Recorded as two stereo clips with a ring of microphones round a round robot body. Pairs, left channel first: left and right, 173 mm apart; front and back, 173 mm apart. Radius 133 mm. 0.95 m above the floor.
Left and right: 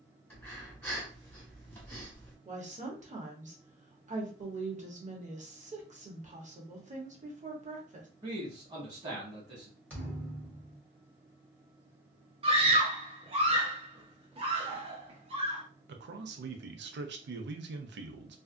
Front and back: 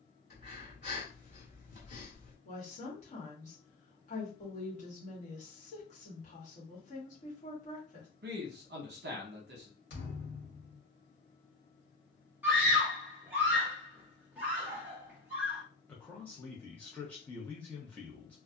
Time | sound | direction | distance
0.3 | breathing | 15° left | 1.7 m
2.5 | a woman speaking | 50° right | 1.1 m
8.2 | a man speaking | 160° right | 0.9 m
9.9 | a thud | 10° left | 1.3 m
12.4 | a scream | 105° right | 0.7 m
15.9 | a man speaking | 85° right | 0.6 m